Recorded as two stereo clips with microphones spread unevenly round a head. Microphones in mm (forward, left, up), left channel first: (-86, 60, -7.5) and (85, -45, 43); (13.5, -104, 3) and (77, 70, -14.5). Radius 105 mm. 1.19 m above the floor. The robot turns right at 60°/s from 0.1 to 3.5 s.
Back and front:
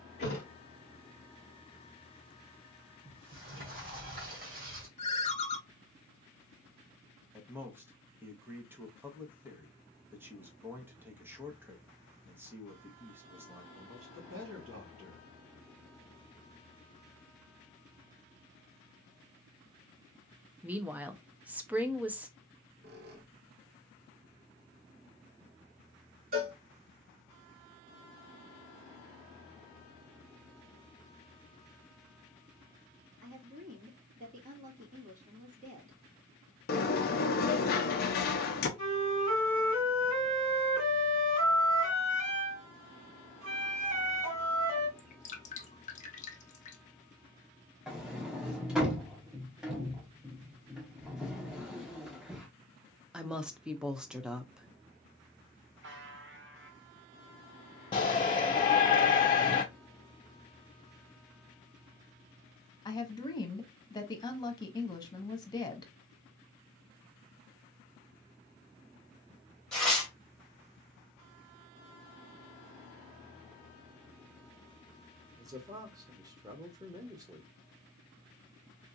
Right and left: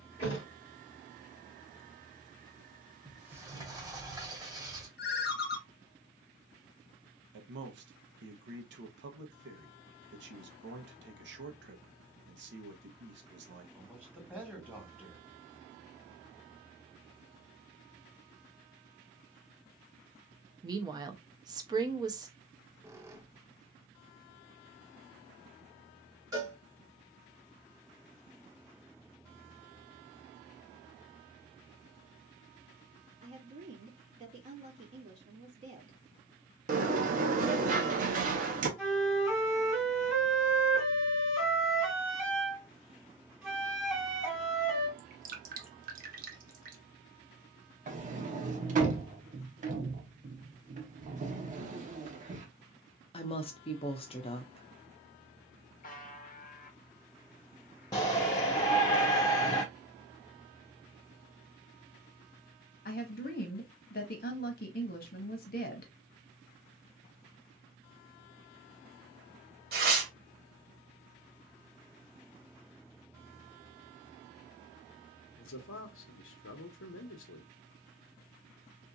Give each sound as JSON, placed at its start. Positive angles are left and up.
{"t": 0.2, "sound": "a thud", "azimuth_deg": -170, "distance_m": 2.5}
{"t": 3.0, "sound": "a sliding door", "azimuth_deg": -25, "distance_m": 1.6}
{"t": 5.0, "sound": "a ringtone", "azimuth_deg": -150, "distance_m": 0.7}
{"t": 7.3, "sound": "a man speaking", "azimuth_deg": 50, "distance_m": 1.0}
{"t": 13.7, "sound": "a man speaking", "azimuth_deg": -10, "distance_m": 2.5}
{"t": 20.6, "sound": "a woman speaking", "azimuth_deg": 70, "distance_m": 0.5}
{"t": 22.4, "sound": "a squeak", "azimuth_deg": -5, "distance_m": 0.8}
{"t": 26.3, "sound": "a cowbell", "azimuth_deg": 0, "distance_m": 2.0}
{"t": 33.2, "sound": "a woman speaking", "azimuth_deg": 20, "distance_m": 2.0}
{"t": 36.7, "sound": "a sliding door", "azimuth_deg": 105, "distance_m": 0.6}
{"t": 38.8, "sound": "a flute", "azimuth_deg": -5, "distance_m": 2.5}
{"t": 45.0, "sound": "dripping", "azimuth_deg": 90, "distance_m": 0.6}
{"t": 47.9, "sound": "a sliding door", "azimuth_deg": 40, "distance_m": 0.9}
{"t": 53.1, "sound": "a woman speaking", "azimuth_deg": -140, "distance_m": 0.6}
{"t": 55.8, "sound": "a buzzer", "azimuth_deg": -65, "distance_m": 0.9}
{"t": 57.9, "sound": "a shout", "azimuth_deg": 180, "distance_m": 0.6}
{"t": 62.9, "sound": "a woman speaking", "azimuth_deg": -155, "distance_m": 0.8}
{"t": 69.7, "sound": "tearing paper", "azimuth_deg": 50, "distance_m": 1.4}
{"t": 75.4, "sound": "a man speaking", "azimuth_deg": -105, "distance_m": 0.8}